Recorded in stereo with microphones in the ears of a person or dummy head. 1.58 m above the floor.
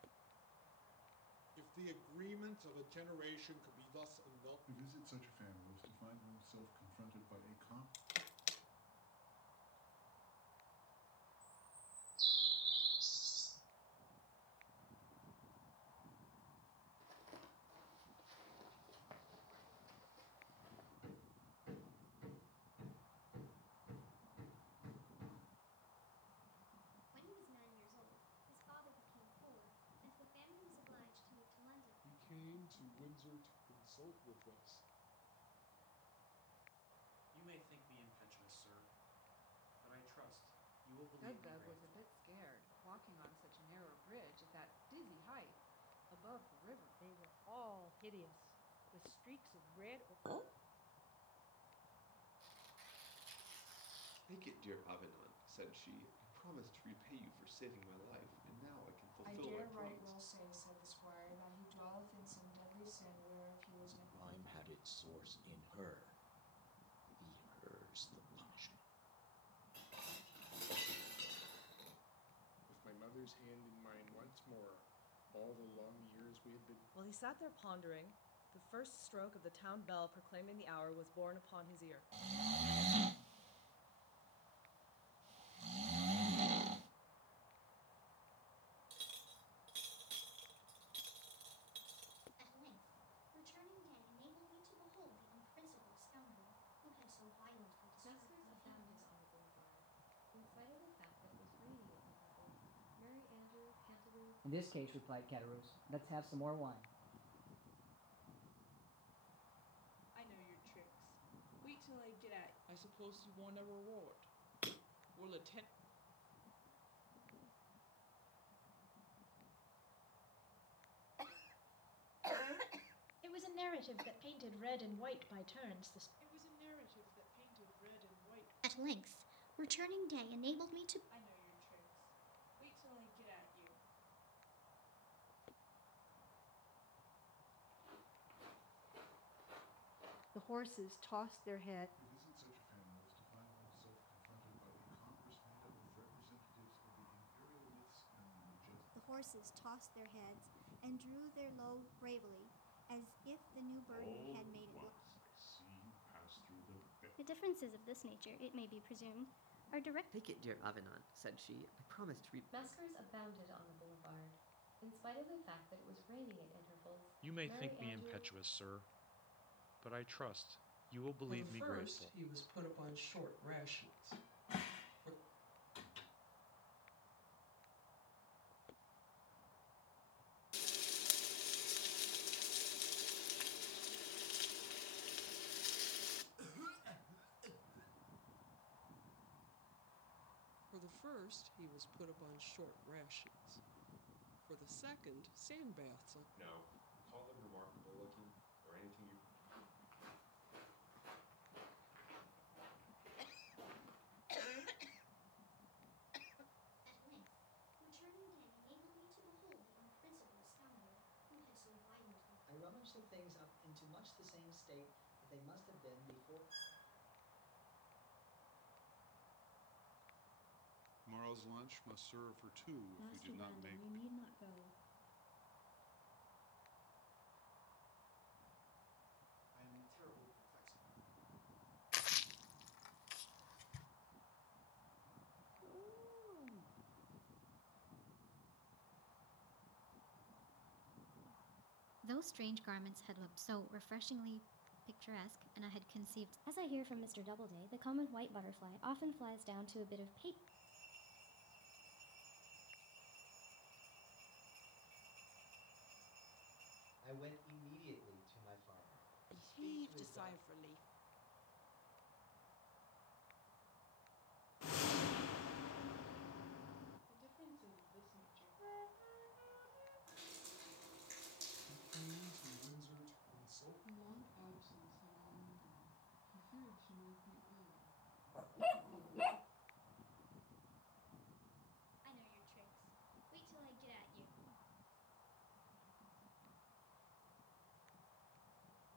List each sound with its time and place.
1.6 s a man speaking: 55° right (ahead or behind), 1.8 m
4.7 s a man speaking: 45° right (ahead or behind), 2.5 m
7.9 s crushing: 40° left (ahead or behind), 1.9 m
11.4 s a bird: 20° right (ahead or behind), 5 m
17.0 s footsteps: 40° right (ahead or behind), 4 m; by 20.9 s 5° right (ahead or behind), 3.5 m
21.0 s hammering: 80° right, 6.5 m
27.1 s a woman speaking: 65° right (ahead or behind), 3.5 m
32.0 s a man speaking: 30° left (ahead or behind), 1.3 m
37.3 s a man speaking: 80° right, 3.5 m
41.2 s a woman speaking: 20° right (ahead or behind), 1.4 m
47.0 s a woman speaking: 5° right (ahead or behind), 0.8 m
50.2 s a clink: 30° right (ahead or behind), 0.9 m
52.4 s tearing paper: 55° right (ahead or behind), 2.5 m
54.3 s a man speaking: 45° right (ahead or behind), 2.5 m
59.2 s a woman speaking: 75° right (ahead or behind), 8.5 m
64.1 s a man speaking: 20° right (ahead or behind), 1.5 m
69.7 s dishes clattering: 40° right (ahead or behind), 5 m
72.7 s a man speaking: 70° left (ahead or behind), 2.0 m
77.0 s a woman speaking: 50° left (ahead or behind), 0.8 m
82.1 s snoring: 35° right (ahead or behind), 1.2 m
88.9 s a clink: 30° right (ahead or behind), 0.9 m
92.4 s a woman speaking: 55° right (ahead or behind), 7 m
98.0 s a woman speaking: 45° right (ahead or behind), 2 m
104.4 s a man speaking: 25° right (ahead or behind), 0.8 m
110.2 s a woman speaking: 55° left (ahead or behind), 1.7 m
112.7 s a woman speaking: 30° right (ahead or behind), 1.2 m
114.6 s breaking glass: 10° right (ahead or behind), 3 m
121.2 s a cough: 15° right (ahead or behind), 0.9 m
123.2 s a woman speaking: centre (ahead or behind), 1.6 m
126.2 s a woman speaking: 35° right (ahead or behind), 3 m
128.6 s a woman speaking: 55° right (ahead or behind), 1.0 m
131.1 s a woman speaking: 70° right (ahead or behind), 8.5 m
137.6 s footsteps: 30° right (ahead or behind), 7 m; by 140.2 s 20° right (ahead or behind), 6.5 m
140.3 s a woman speaking: 10° left (ahead or behind), 0.9 m
142.0 s a man speaking: 85° right, 6.5 m
148.9 s a woman speaking: 85° right, 0.8 m
153.9 s a man speaking: 15° left (ahead or behind), 2.5 m
157.2 s a woman speaking: 40° left (ahead or behind), 0.5 m
160.1 s a man speaking: 60° right (ahead or behind), 0.6 m
162.5 s a woman speaking: 25° right (ahead or behind), 2.5 m
167.2 s a man speaking: 5° right (ahead or behind), 0.5 m
171.3 s a woman speaking: 70° right (ahead or behind), 8.5 m
174.1 s a cupboard door: 35° left (ahead or behind), 1.0 m
180.5 s frying: 50° left (ahead or behind), 1.6 m
186.4 s a cough: 65° right (ahead or behind), 1.8 m
190.7 s a woman speaking: 60° right (ahead or behind), 0.6 m
196.3 s a man speaking: 35° right (ahead or behind), 6 m
199.3 s footsteps: 70° right (ahead or behind), 5.5 m; by 204.2 s 25° right (ahead or behind), 6 m
203.2 s a cough: 50° left (ahead or behind), 0.9 m
206.8 s a woman speaking: 65° right (ahead or behind), 4.5 m
212.5 s a man speaking: 30° right (ahead or behind), 5.5 m
216.5 s a squeak: 30° right (ahead or behind), 3.5 m
221.1 s a man speaking: 55° right (ahead or behind), 0.7 m
223.0 s a woman speaking: 35° left (ahead or behind), 1.7 m
229.5 s a man speaking: 55° right (ahead or behind), 5 m
231.9 s a splash: 55° left (ahead or behind), 0.7 m
235.6 s a cat meowing: 15° right (ahead or behind), 0.8 m
242.0 s a woman speaking: 65° right (ahead or behind), 0.6 m
246.5 s a woman speaking: 25° right (ahead or behind), 0.6 m
250.5 s a bell: 55° right (ahead or behind), 6 m
257.0 s a man speaking: 25° right (ahead or behind), 6 m
259.3 s a woman speaking: 70° left (ahead or behind), 1.1 m
264.6 s a whoosh: 85° left, 1.0 m
267.1 s a woman speaking: 10° left (ahead or behind), 2.5 m
268.6 s a flute: 50° right (ahead or behind), 2 m
270.1 s dripping: 60° right (ahead or behind), 6 m
271.7 s a man speaking: 70° right (ahead or behind), 6.5 m
273.8 s a woman speaking: 20° left (ahead or behind), 2.5 m
278.4 s a dog barking: 10° left (ahead or behind), 1.3 m
282.0 s a woman speaking: 50° right (ahead or behind), 3 m